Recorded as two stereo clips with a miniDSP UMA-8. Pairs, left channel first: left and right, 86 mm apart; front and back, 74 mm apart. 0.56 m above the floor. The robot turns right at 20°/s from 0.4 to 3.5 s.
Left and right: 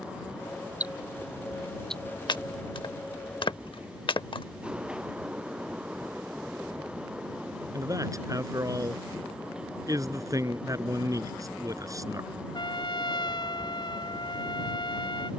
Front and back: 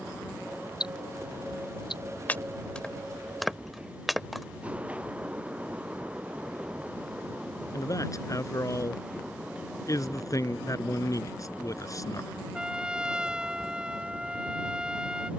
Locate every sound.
0.8 s ticking: 15° right; by 2.0 s 10° left
2.3 s chopping: 70° left; by 4.5 s 90° left
7.7 s a man speaking: 40° right
12.5 s a trumpet: 105° left